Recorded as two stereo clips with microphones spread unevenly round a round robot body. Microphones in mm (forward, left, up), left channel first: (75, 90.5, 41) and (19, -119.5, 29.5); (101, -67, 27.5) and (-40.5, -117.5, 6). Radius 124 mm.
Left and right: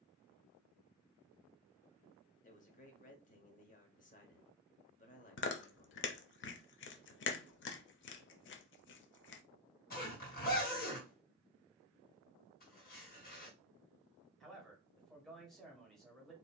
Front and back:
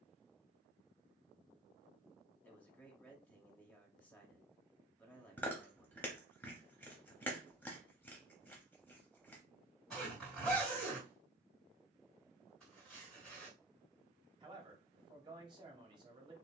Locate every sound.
2.4 s a man speaking: 105° left, 1.0 m
5.4 s chewing: 105° left, 0.5 m
9.9 s a zipper: 115° left, 2 m
14.4 s a man speaking: 165° left, 1.3 m